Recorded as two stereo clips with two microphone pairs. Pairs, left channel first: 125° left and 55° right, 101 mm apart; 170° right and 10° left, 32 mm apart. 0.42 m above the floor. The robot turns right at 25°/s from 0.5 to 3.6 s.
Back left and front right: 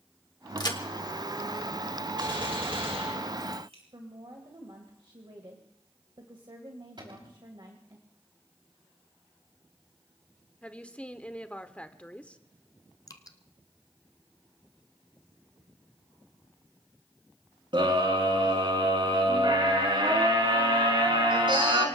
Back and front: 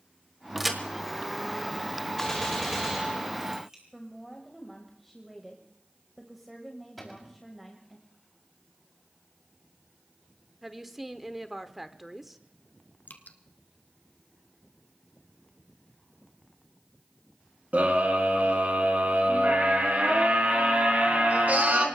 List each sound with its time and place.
0.6 s a crack: 90° left, 1.6 m; by 0.8 s 95° left, 1.6 m
2.2 s a gunshot: 95° right, 5 m; by 3.8 s 60° right, 5 m
3.9 s a woman speaking: 80° right, 1.9 m
7.0 s a cupboard door: 85° right, 3 m
10.6 s a woman speaking: 75° left, 0.9 m
13.1 s dripping: straight behind, 1.0 m
17.7 s a scream: 20° right, 3.5 m